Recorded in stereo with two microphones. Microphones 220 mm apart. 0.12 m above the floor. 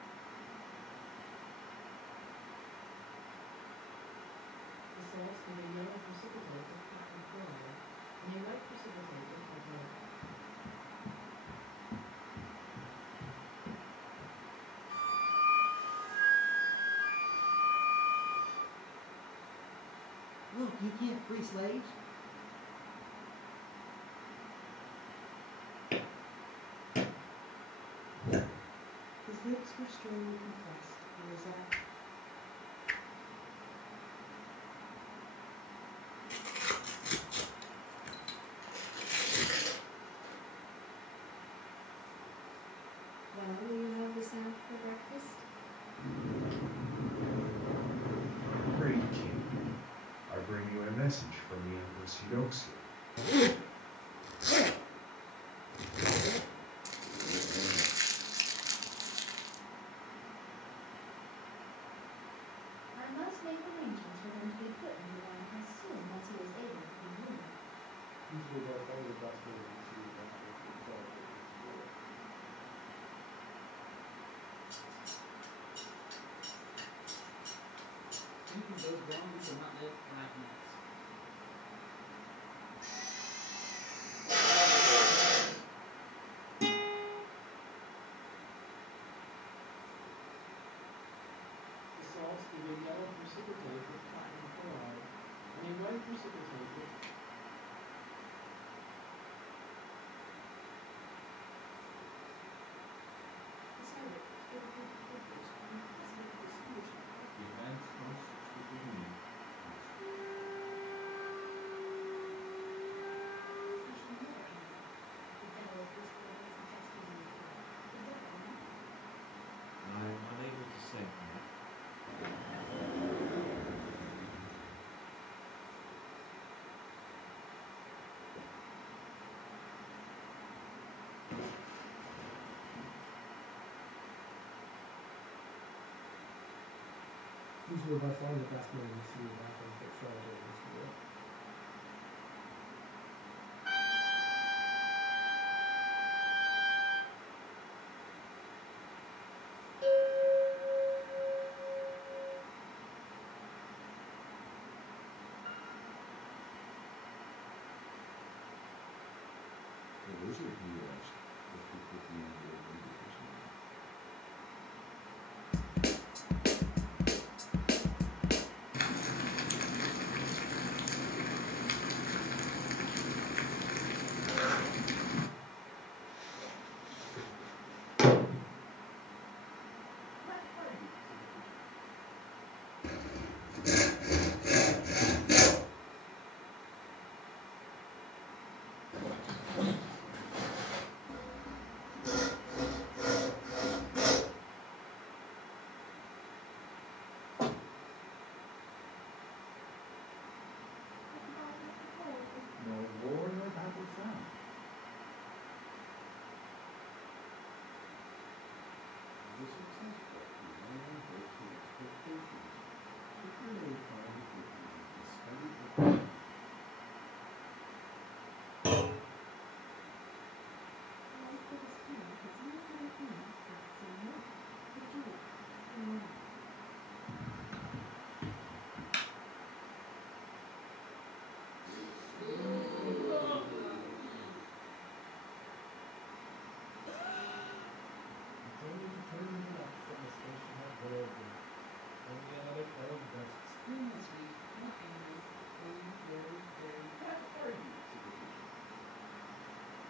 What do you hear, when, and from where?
5.0 s a woman speaking: 75° right (ahead or behind), 4.5 m
10.0 s footsteps: 75° left (ahead or behind), 1.0 m; by 14.5 s 25° left (ahead or behind), 2.5 m
14.9 s a flute: 20° left (ahead or behind), 2 m
20.5 s a man speaking: 20° left (ahead or behind), 1.1 m
25.9 s a clap: 35° left (ahead or behind), 2.5 m
29.3 s a woman speaking: centre (ahead or behind), 1.9 m
31.7 s a whoosh: 5° left (ahead or behind), 0.8 m
36.3 s tearing paper: 60° left (ahead or behind), 0.8 m
38.6 s tearing paper: 15° left (ahead or behind), 2 m
43.3 s a woman speaking: 35° right (ahead or behind), 1.9 m
46.0 s snoring: 80° left, 2 m
48.8 s a man speaking: 10° right (ahead or behind), 4 m
53.2 s a zipper: 55° left (ahead or behind), 0.6 m
56.9 s crumpling: 15° right (ahead or behind), 0.6 m
63.0 s a woman speaking: 5° left (ahead or behind), 3.5 m
68.3 s a man speaking: 40° right (ahead or behind), 3 m
74.7 s scissors: 60° right (ahead or behind), 3.5 m
78.5 s a man speaking: 50° right (ahead or behind), 2.0 m
82.8 s a drill: 35° right (ahead or behind), 2.5 m
86.6 s a guitar: 30° right (ahead or behind), 2.5 m
92.0 s a woman speaking: 70° right (ahead or behind), 4 m
97.0 s a finger snap: 50° right (ahead or behind), 3 m
103.8 s a woman speaking: 50° right (ahead or behind), 2.5 m
107.4 s a man speaking: 10° right (ahead or behind), 4.5 m
110.0 s a flute: 15° left (ahead or behind), 0.9 m
113.8 s a woman speaking: 40° left (ahead or behind), 3 m
119.8 s a man speaking: 25° left (ahead or behind), 1.2 m
122.1 s a sliding door: 10° left (ahead or behind), 1.0 m
128.3 s writing: 40° right (ahead or behind), 3.5 m
131.3 s crushing: 35° left (ahead or behind), 1.0 m
137.7 s a man speaking: 60° right (ahead or behind), 4 m
143.7 s a trumpet: centre (ahead or behind), 1.1 m
149.8 s a bell: 35° right (ahead or behind), 3.5 m
155.4 s a piano: 30° right (ahead or behind), 1.3 m
160.1 s a man speaking: 30° left (ahead or behind), 1.2 m
165.5 s a snare drum: 45° left (ahead or behind), 0.5 m
168.7 s frying: 45° left (ahead or behind), 0.6 m
174.3 s a zipper: 5° right (ahead or behind), 2.0 m
180.2 s a man speaking: 10° left (ahead or behind), 1.3 m
182.8 s sawing: 50° left (ahead or behind), 0.9 m
188.9 s a zipper: 20° right (ahead or behind), 4 m
191.1 s sawing: 5° left (ahead or behind), 1.6 m
197.4 s a door slam: 15° right (ahead or behind), 3.5 m
201.1 s a woman speaking: 25° left (ahead or behind), 1.7 m
202.6 s a man speaking: 50° right (ahead or behind), 3.5 m
209.2 s a man speaking: 45° right (ahead or behind), 2.5 m
215.8 s a thud: 5° right (ahead or behind), 1.5 m
218.7 s a clunk: 10° right (ahead or behind), 1.4 m
221.1 s a woman speaking: 10° right (ahead or behind), 1.1 m
227.1 s cutlery clinking: 10° right (ahead or behind), 0.8 m
228.9 s a clap: 50° left (ahead or behind), 1.7 m
231.7 s a gasp: 45° right (ahead or behind), 1.7 m
236.9 s a gasp: 35° left (ahead or behind), 0.5 m
238.4 s a man speaking: 30° right (ahead or behind), 3 m
243.7 s a woman speaking: 55° right (ahead or behind), 2 m
247.0 s a man speaking: 30° right (ahead or behind), 3 m